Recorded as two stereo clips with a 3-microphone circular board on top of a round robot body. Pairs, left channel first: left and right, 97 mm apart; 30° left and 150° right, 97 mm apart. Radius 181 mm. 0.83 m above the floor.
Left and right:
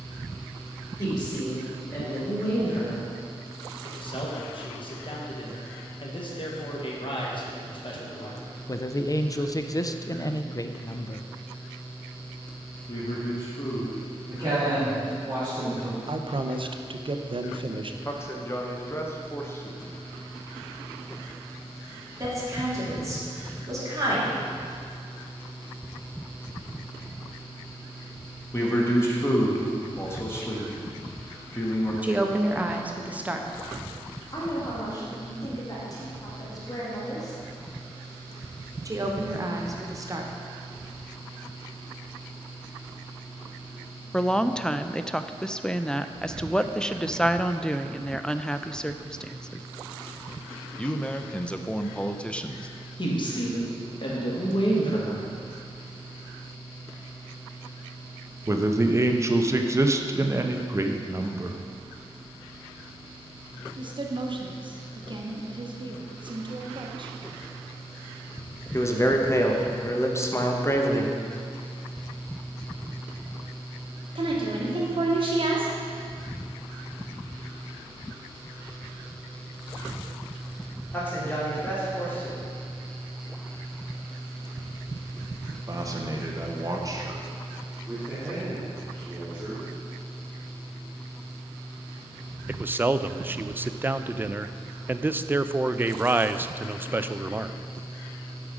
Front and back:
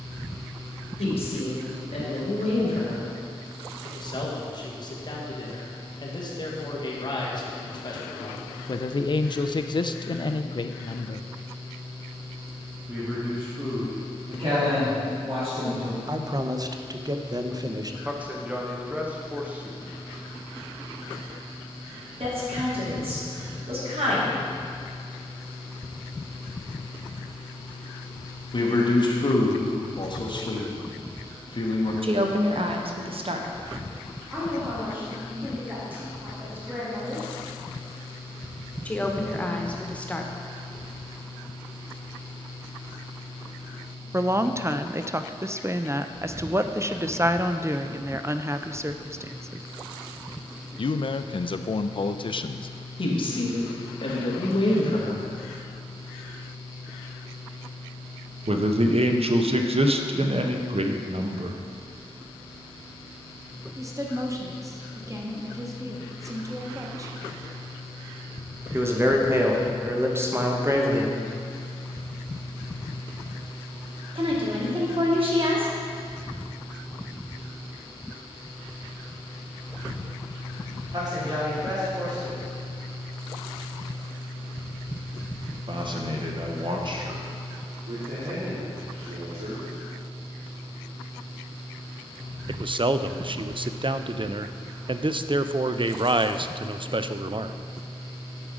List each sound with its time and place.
1.0 s a woman speaking: 45° left, 3 m
3.8 s a man speaking: 65° left, 1.9 m
8.7 s a man speaking: 50° left, 0.6 m
12.9 s a man speaking: 140° left, 1.5 m
14.3 s a man speaking: 135° right, 3.5 m
16.1 s a man speaking: 105° right, 0.8 m
18.0 s a man speaking: 140° left, 1.1 m
22.2 s a woman speaking: 145° right, 3 m
28.5 s a man speaking: 35° left, 1.4 m
32.0 s a woman speaking: 165° right, 1.0 m
34.3 s a woman speaking: 140° left, 2 m
38.9 s a woman speaking: 45° right, 1.2 m
44.1 s a woman speaking: 170° left, 0.6 m
50.8 s a man speaking: 15° left, 0.6 m
53.0 s a woman speaking: 55° left, 1.7 m
58.5 s a man speaking: 150° right, 0.8 m
63.8 s a woman speaking: 100° right, 1.4 m
68.7 s a man speaking: 150° left, 1.1 m
74.2 s a woman speaking: 125° right, 2.5 m
80.9 s a man speaking: 160° left, 2.5 m
85.7 s a man speaking: 135° right, 1.2 m
87.9 s a man speaking: 165° right, 2 m
92.5 s a man speaking: 155° right, 0.5 m